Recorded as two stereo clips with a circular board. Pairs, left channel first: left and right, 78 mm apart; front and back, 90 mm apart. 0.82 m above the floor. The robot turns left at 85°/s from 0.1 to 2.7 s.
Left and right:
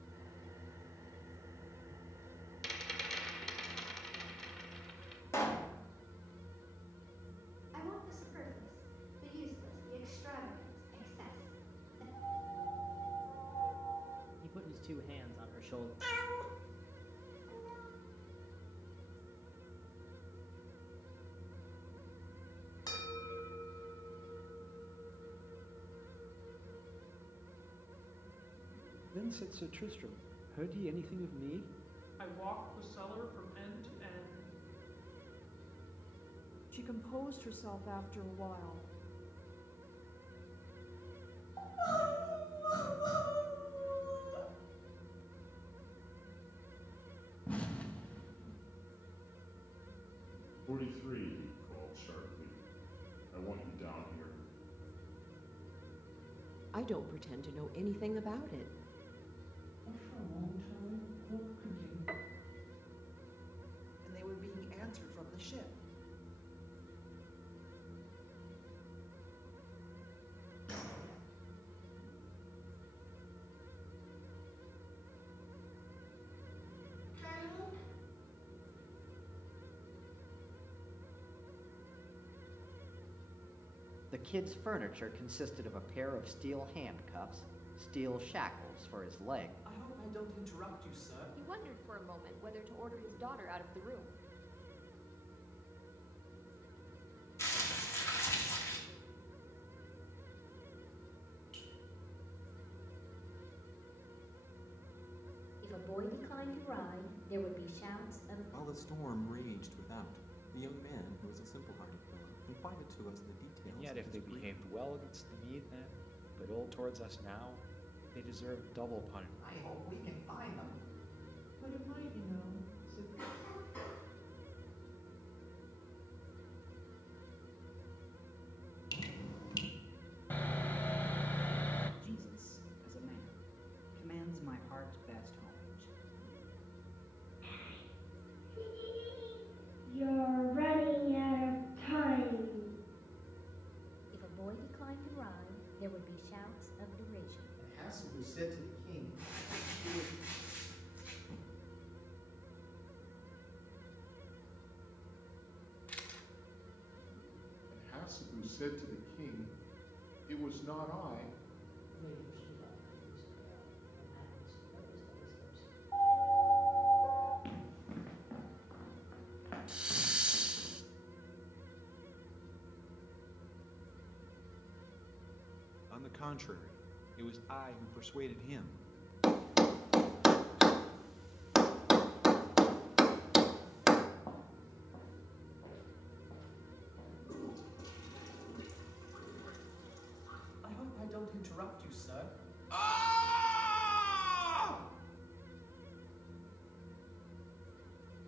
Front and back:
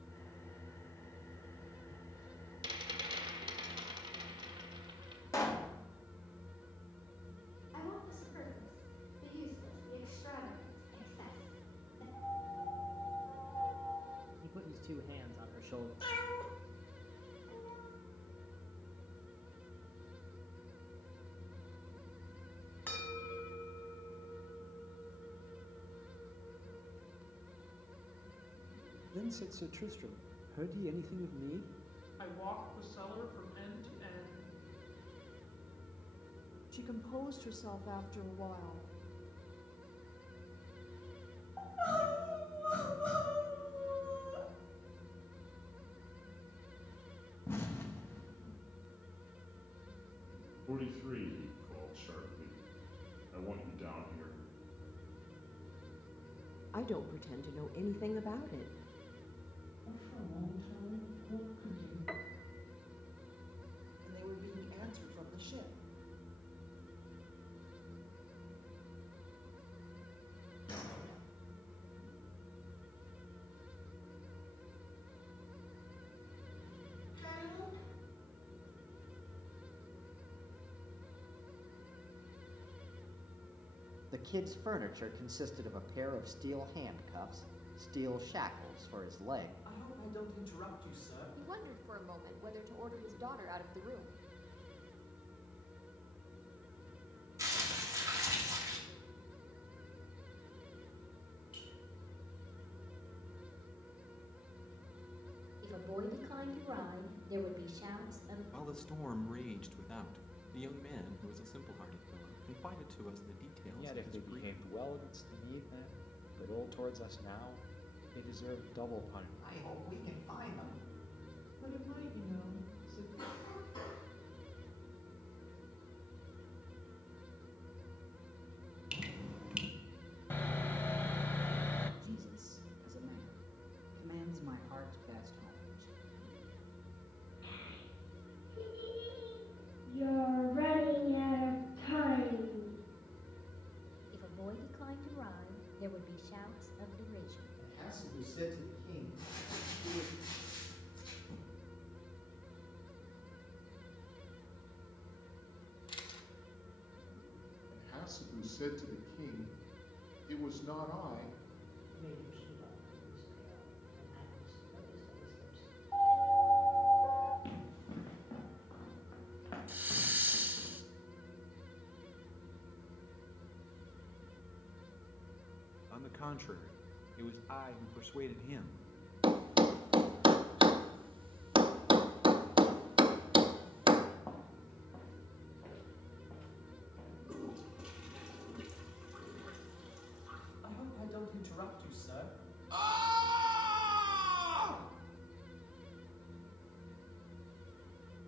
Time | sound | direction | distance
2.6 | a rattle | straight behind | 1.4 m
5.3 | a pop | 45° left | 1.6 m
7.7 | a woman speaking | 5° right | 3 m
12.1 | a piano | 65° left | 3 m
14.4 | a man speaking | 165° right | 0.6 m
16.0 | a cat meowing | 5° right | 1.7 m
22.9 | a bell | 65° left | 2.5 m
29.1 | a man speaking | 150° right | 0.6 m
32.2 | a woman speaking | 15° left | 1.9 m
36.7 | a woman speaking | 25° left | 0.9 m
41.6 | crying | 75° left | 3.5 m
47.5 | an explosion | 30° left | 1.1 m
50.7 | a man speaking | 105° left | 1.4 m
56.7 | a woman speaking | 10° right | 0.5 m
59.9 | a woman speaking | 10° right | 5 m
62.1 | a piano | 75° right | 0.8 m
64.0 | a woman speaking | 175° right | 1.4 m
70.7 | a door slam | 15° left | 6 m
77.1 | a child speaking | 20° left | 6 m
84.1 | a man speaking | 160° right | 0.7 m
89.7 | a man speaking | 5° left | 3.5 m
91.4 | a woman speaking | 155° right | 0.7 m
97.4 | crumpling | 135° left | 2.5 m
101.5 | a clink | 5° left | 5.5 m
105.6 | a woman speaking | 140° left | 2 m
108.5 | a man speaking | 80° left | 0.8 m
113.7 | a man speaking | 5° right | 0.7 m
119.4 | a man speaking | 25° left | 4.5 m
121.6 | a woman speaking | 25° left | 2.5 m
123.2 | a cough | 25° left | 5.5 m
128.9 | dripping | 100° left | 1.0 m
130.3 | sawing | 45° left | 0.7 m
132.0 | a man speaking | 155° left | 1.2 m
137.4 | a child speaking | 20° left | 7.5 m
144.1 | a woman speaking | 40° left | 1.1 m
147.6 | a man speaking | 10° right | 5.5 m
149.2 | crumpling | 20° right | 7.5 m
155.9 | a camera shutter | 20° left | 1.1 m
157.7 | a man speaking | 30° left | 1.6 m
161.9 | a man speaking | 100° left | 3 m
165.9 | a piano | 60° left | 0.9 m
167.4 | running footsteps | 5° left | 3.5 m
169.7 | a hiss | 150° right | 0.6 m
175.9 | a man speaking | 15° left | 0.6 m
179.2 | a thud | 175° right | 0.5 m
184.3 | footsteps | 60° left | 3 m
187.2 | a toilet flushing | 100° left | 1.8 m
190.6 | a man speaking | 5° left | 3 m
192.7 | a scream | 160° left | 1.3 m